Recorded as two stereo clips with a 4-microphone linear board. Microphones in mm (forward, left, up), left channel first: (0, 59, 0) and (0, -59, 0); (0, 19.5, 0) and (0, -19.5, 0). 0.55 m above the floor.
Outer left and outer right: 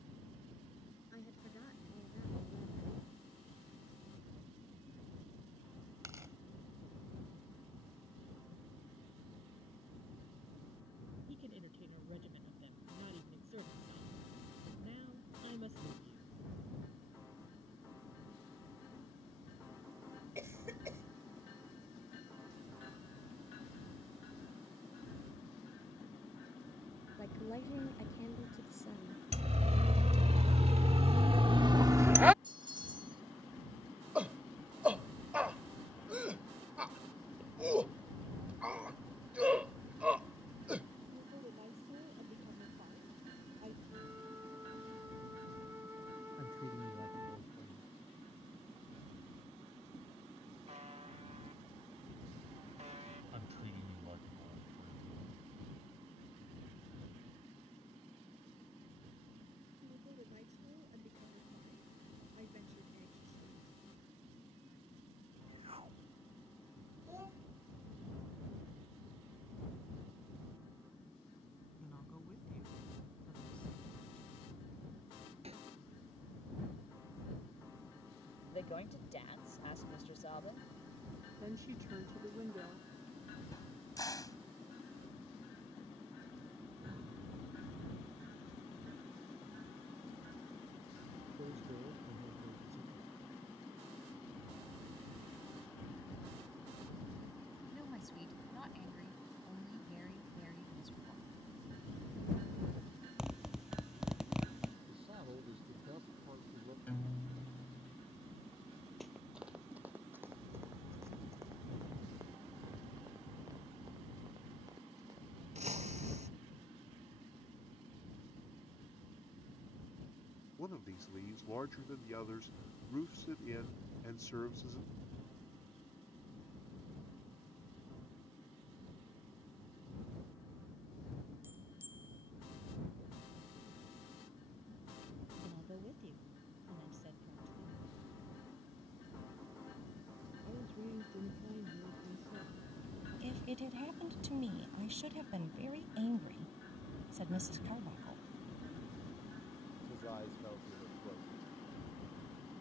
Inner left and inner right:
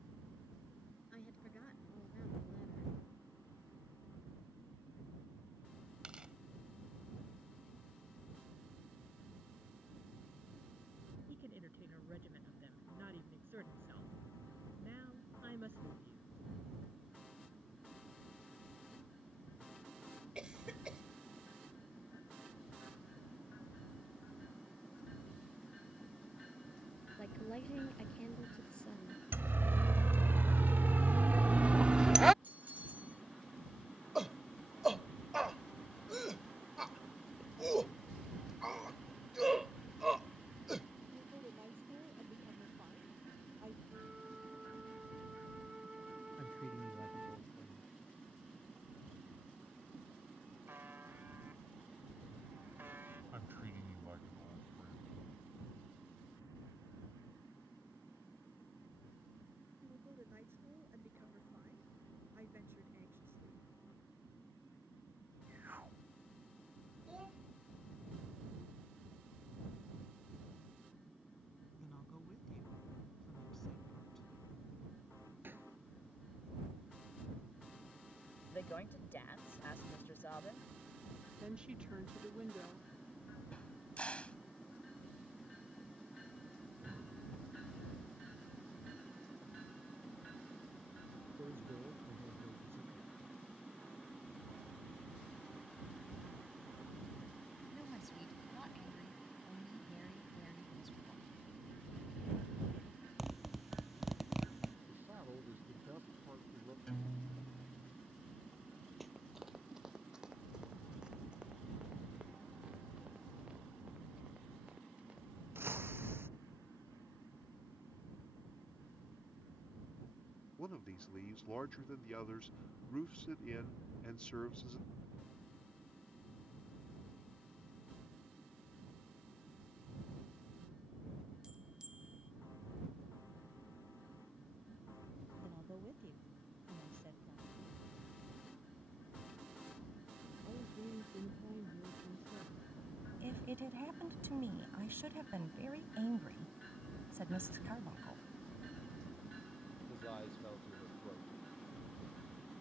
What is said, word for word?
I had forgotten all about the letter. He can entertain a regiment of them, not even exert himself. Now, I must leave you. Like lighting a candle to the sun. Are they going to dance? Asked Mister Salvin. Then she turned to the window. Those girls will have no particular. No, my sweet, not angry, only very, very miserable. The saddle is the best part to look. One of these leaves, larger than the others, roofs it in and serves as a Then I'll go with you, Anne said proudly. I was willing to incline here to consent. If it had happened to me, I should have been very angry, said Missus Carbuncle. His eyes fell to her throat.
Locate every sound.
1.1 s a woman speaking: 30° left (ahead or behind)
6.0 s tearing paper: 25° right (ahead or behind)
11.3 s a woman speaking: 65° right (ahead or behind)
20.4 s a cough: 25° right (ahead or behind)
27.2 s a woman speaking: 25° left (ahead or behind)
29.3 s a siren: 75° right (ahead or behind); by 32.3 s 10° right (ahead or behind)
32.4 s a bell: 40° right (ahead or behind)
34.1 s a shout: 10° right (ahead or behind)
41.1 s a woman speaking: 70° right (ahead or behind)
43.9 s a flute: 20° right (ahead or behind)
46.4 s a man speaking: 35° left (ahead or behind)
50.7 s a buzzer: 70° right (ahead or behind)
53.3 s a man speaking: 70° right (ahead or behind)
59.8 s a woman speaking: 80° right
65.5 s a whoosh: 55° right (ahead or behind)
67.1 s a child speaking: 25° right (ahead or behind)
71.8 s a woman speaking: 10° left (ahead or behind)
75.4 s a pop: 60° right (ahead or behind)
78.5 s a woman speaking: 65° left (ahead or behind)
81.4 s a woman speaking: 30° right (ahead or behind)
83.5 s a crack: 30° left (ahead or behind)
86.6 s breathing: 50° right (ahead or behind)
91.4 s a man speaking: 75° right (ahead or behind)
97.7 s a woman speaking: centre (ahead or behind)
103.2 s a zipper: 5° right (ahead or behind)
104.9 s a man speaking: 55° right (ahead or behind)
106.9 s a guitar: 15° left (ahead or behind)
109.0 s running footsteps: centre (ahead or behind); by 115.3 s 30° right (ahead or behind)
115.5 s breaking glass: 75° right (ahead or behind)
120.6 s a man speaking: 25° left (ahead or behind)
131.4 s a bell: 20° right (ahead or behind)
135.4 s a woman speaking: 70° right (ahead or behind)
140.4 s a woman speaking: 80° right
143.2 s a woman speaking: 75° right (ahead or behind)
149.9 s a man speaking: 25° left (ahead or behind)